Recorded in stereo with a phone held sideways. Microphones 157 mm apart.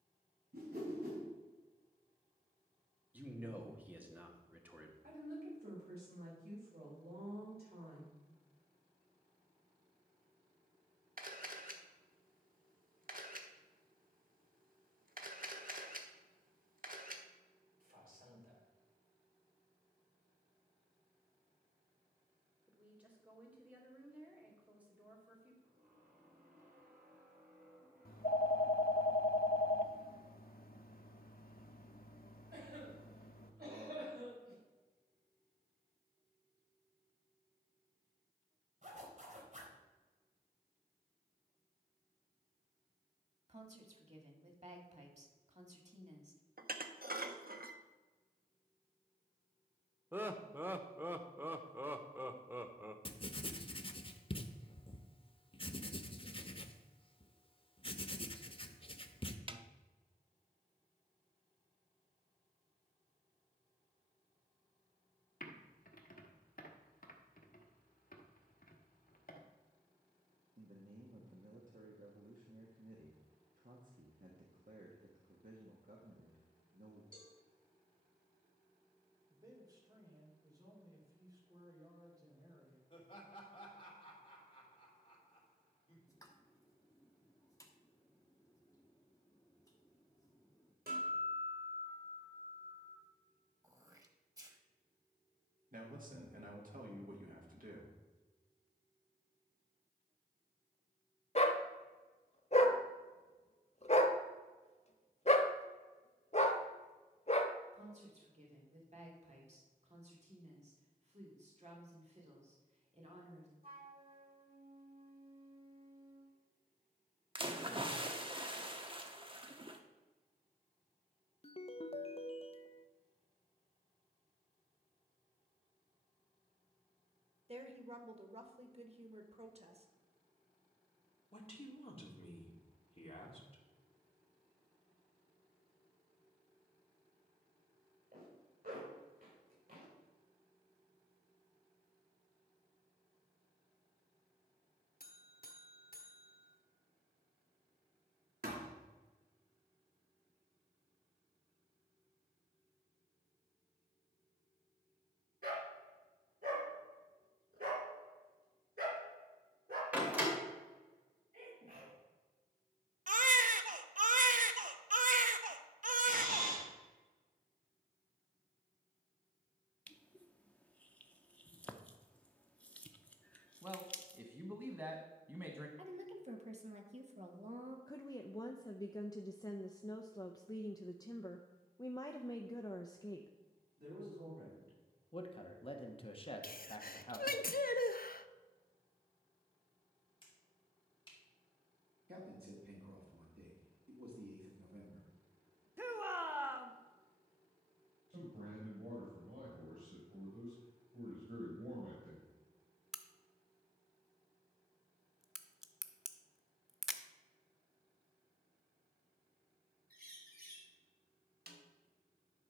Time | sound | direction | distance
0.5 | a whoosh | 80° right | 4 m
3.1 | a man speaking | 10° right (ahead or behind) | 1.7 m
5.0 | a woman speaking | 85° right | 3.5 m
11.2 | a camera shutter | 60° right (ahead or behind) | 1.2 m
17.8 | a man speaking | 65° right (ahead or behind) | 3.5 m
22.7 | a woman speaking | 10° right (ahead or behind) | 3 m
25.6 | a squeak | 70° right (ahead or behind) | 2.5 m
28.1 | a phone ringing | 70° left (ahead or behind) | 0.9 m
32.5 | a cough | 85° right | 5 m
38.8 | a zipper | 55° right (ahead or behind) | 3.5 m
43.5 | a woman speaking | 45° right (ahead or behind) | 1.9 m
46.6 | dishes clattering | 70° right (ahead or behind) | 0.8 m
50.1 | laughter | 15° right (ahead or behind) | 0.9 m
53.0 | writing | 35° left (ahead or behind) | 0.7 m
59.5 | a snare drum | 35° right (ahead or behind) | 0.5 m
65.4 | typing on a keyboard | 65° left (ahead or behind) | 1.3 m
70.6 | a man speaking | 60° right (ahead or behind) | 1.3 m
77.1 | a cowbell | 65° right (ahead or behind) | 4.5 m
79.3 | a man speaking | 25° right (ahead or behind) | 2.5 m
82.9 | laughter | 35° left (ahead or behind) | 3 m
86.1 | a pop | 20° left (ahead or behind) | 1.2 m
90.9 | a guitar | 75° right (ahead or behind) | 4 m
93.6 | throat clearing | 20° right (ahead or behind) | 1.1 m
95.7 | a man speaking | 60° right (ahead or behind) | 1.8 m
101.3 | a dog barking | 45° left (ahead or behind) | 1.0 m
107.7 | a woman speaking | 45° right (ahead or behind) | 3 m
113.6 | a flute | 75° right (ahead or behind) | 2 m
117.3 | a splash | 35° right (ahead or behind) | 1.0 m
121.4 | a ringtone | 40° left (ahead or behind) | 0.5 m
127.5 | a woman speaking | 40° right (ahead or behind) | 1.3 m
131.3 | a man speaking | 35° left (ahead or behind) | 1.9 m
138.1 | a zipper | 70° right (ahead or behind) | 5 m
145.0 | a buzzer | 75° left (ahead or behind) | 1.4 m
148.4 | a thud | 70° right (ahead or behind) | 2.5 m
155.4 | a dog barking | 70° right (ahead or behind) | 3 m
159.9 | a door slam | 10° right (ahead or behind) | 2.5 m
161.3 | a sneeze | 60° right (ahead or behind) | 3 m
163.1 | a baby crying | 55° right (ahead or behind) | 0.6 m
166.1 | a camera shutter | 60° right (ahead or behind) | 2.5 m
169.9 | crushing | 10° left (ahead or behind) | 0.6 m
173.6 | a man speaking | 15° right (ahead or behind) | 1.2 m
175.8 | a woman speaking | 45° right (ahead or behind) | 1.3 m
177.9 | a woman speaking | 25° left (ahead or behind) | 0.6 m
183.8 | a man speaking | 85° right | 5 m
185.1 | a man speaking | 35° left (ahead or behind) | 1.0 m
186.4 | a sneeze | 70° left (ahead or behind) | 0.6 m
190.2 | a finger snap | 30° left (ahead or behind) | 2.5 m
192.1 | a man speaking | 85° right | 1.8 m
195.8 | a shout | 15° right (ahead or behind) | 1.0 m
198.1 | a man speaking | 65° right (ahead or behind) | 3.5 m
202.9 | a crack | 5° right (ahead or behind) | 0.7 m
209.9 | a bird | 75° right (ahead or behind) | 2.5 m
211.5 | a snare drum | 85° right | 1.5 m